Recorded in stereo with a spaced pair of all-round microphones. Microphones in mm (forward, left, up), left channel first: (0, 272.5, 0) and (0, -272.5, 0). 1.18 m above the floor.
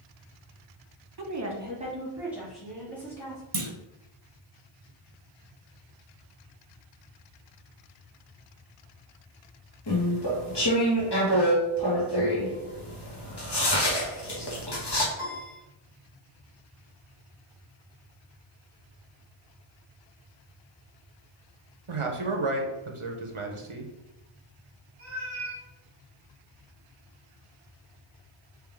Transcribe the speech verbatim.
Henrietta had been to a bridge afternoon at Missus Gasp's. Chewing envelope part thirty. Perhaps you are right, observed His Majesty.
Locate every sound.
1.2 s a woman speaking: 45° right (ahead or behind), 0.6 m; by 3.4 s 5° left (ahead or behind), 2.5 m
3.5 s a clunk: 70° right (ahead or behind), 0.9 m
9.9 s chewing: 45° left (ahead or behind), 1.1 m
15.2 s a piano: 30° left (ahead or behind), 2 m
21.9 s a man speaking: 65° right (ahead or behind), 0.9 m
25.0 s a cat meowing: 15° right (ahead or behind), 1.9 m